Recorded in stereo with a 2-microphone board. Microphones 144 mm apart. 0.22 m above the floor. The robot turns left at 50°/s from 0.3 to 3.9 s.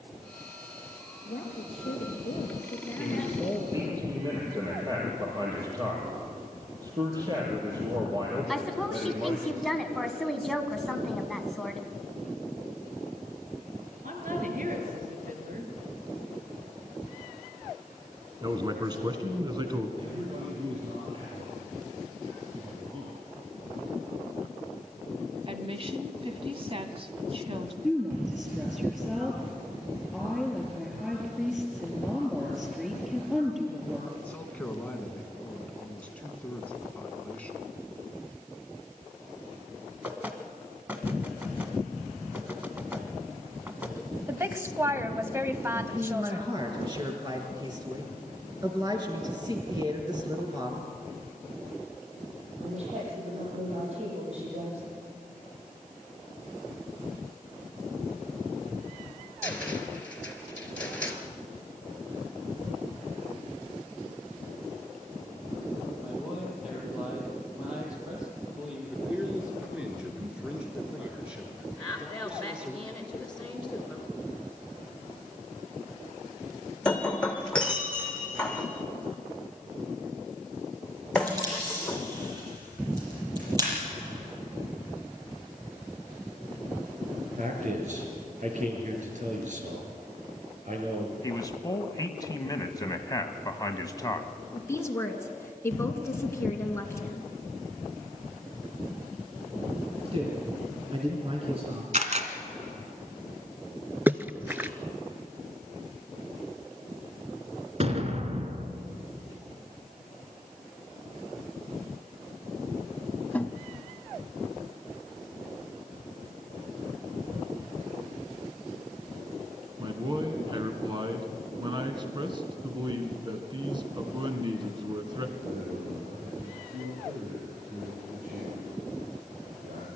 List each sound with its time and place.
1.2 s a woman speaking: 100° left, 5.5 m; by 4.0 s 30° right, 5.5 m
3.0 s a man speaking: 15° left, 5 m; by 9.5 s 35° right, 5 m
8.5 s a woman speaking: centre (ahead or behind), 1.8 m
14.0 s a woman speaking: 70° right (ahead or behind), 4 m
18.4 s a man speaking: 30° right (ahead or behind), 1.8 m
20.0 s a man speaking: 40° right (ahead or behind), 4 m
25.5 s a woman speaking: 40° right (ahead or behind), 1.5 m
27.8 s a woman speaking: centre (ahead or behind), 5.5 m
34.2 s a man speaking: 10° left (ahead or behind), 2.5 m
40.0 s knocking: 10° right (ahead or behind), 1.9 m
44.3 s a woman speaking: 15° right (ahead or behind), 1.1 m
45.8 s a man speaking: 30° right (ahead or behind), 3.5 m
52.6 s a woman speaking: 50° right (ahead or behind), 9.5 m
59.4 s a cupboard door: 10° left (ahead or behind), 2.5 m
66.0 s a man speaking: 5° right (ahead or behind), 6.5 m
68.8 s a man speaking: 5° right (ahead or behind), 3.5 m
71.8 s a woman speaking: 10° left (ahead or behind), 2.5 m
76.8 s breaking glass: 5° left (ahead or behind), 2.5 m
81.3 s tape being pulled: 25° right (ahead or behind), 7.5 m
87.4 s a man speaking: 60° right (ahead or behind), 4.5 m
91.2 s a man speaking: 25° left (ahead or behind), 1.4 m
94.5 s a woman speaking: 20° left (ahead or behind), 2 m
100.0 s a man speaking: 45° right (ahead or behind), 2.5 m
101.9 s a camera shutter: 55° right (ahead or behind), 1.8 m
104.1 s a splash: 15° right (ahead or behind), 0.8 m
107.8 s an explosion: 50° right (ahead or behind), 1.6 m
113.3 s a snare drum: 15° left (ahead or behind), 0.5 m
119.8 s a man speaking: 30° right (ahead or behind), 2 m
125.4 s a man speaking: 75° right (ahead or behind), 6 m